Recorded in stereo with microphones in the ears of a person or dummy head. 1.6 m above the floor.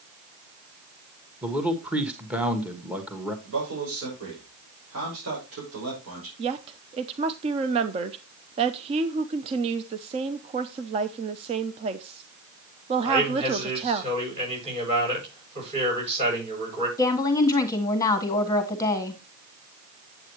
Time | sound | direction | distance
1.4 | a man speaking | 5° right (ahead or behind) | 1.4 m
3.5 | a man speaking | 80° right | 5.5 m
6.4 | a woman speaking | 35° right (ahead or behind) | 0.6 m
13.0 | a man speaking | 35° right (ahead or behind) | 8 m
17.0 | a woman speaking | 20° left (ahead or behind) | 1.6 m